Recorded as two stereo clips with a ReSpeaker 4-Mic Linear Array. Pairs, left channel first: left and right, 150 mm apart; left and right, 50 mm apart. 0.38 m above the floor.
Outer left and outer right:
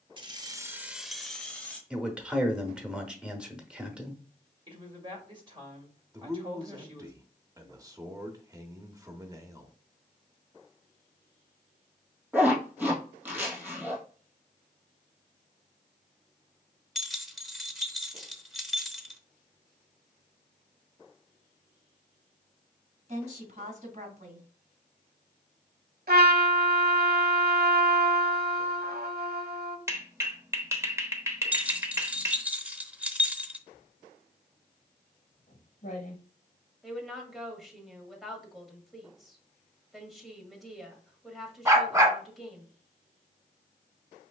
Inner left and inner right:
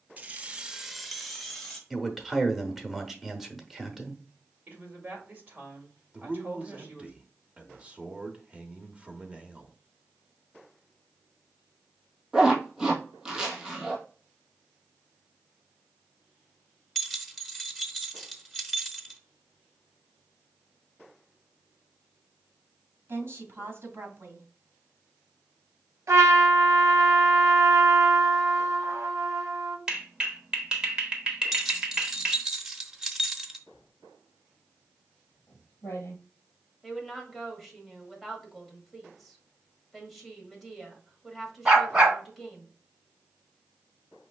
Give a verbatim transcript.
"It would tire them too much," answered the captain. It was about this time The I room told was her she was... empty, and the sword hanging from a nail. Then she paused abruptly. Writing. They would not go, she knew, without the golden fleece. Then she, Medea, would have to show them how to game.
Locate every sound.
0.2 s keys jangling: 30° right (ahead or behind), 0.6 m; by 1.8 s 10° left (ahead or behind), 1.2 m
1.9 s a man speaking: 5° right (ahead or behind), 0.9 m
4.7 s a woman speaking: 30° right (ahead or behind), 1.8 m
6.1 s a man speaking: 20° right (ahead or behind), 0.8 m
12.3 s a zipper: 10° right (ahead or behind), 2 m
16.9 s keys jangling: centre (ahead or behind), 0.9 m
23.1 s a woman speaking: 50° right (ahead or behind), 2.5 m
26.1 s a trumpet: 70° right (ahead or behind), 1.1 m
29.9 s a clap: 15° right (ahead or behind), 0.9 m
31.5 s keys jangling: 10° right (ahead or behind), 0.7 m
33.7 s writing: 50° left (ahead or behind), 1.9 m
36.8 s a woman speaking: centre (ahead or behind), 1.7 m
41.6 s a dog barking: 20° right (ahead or behind), 1.4 m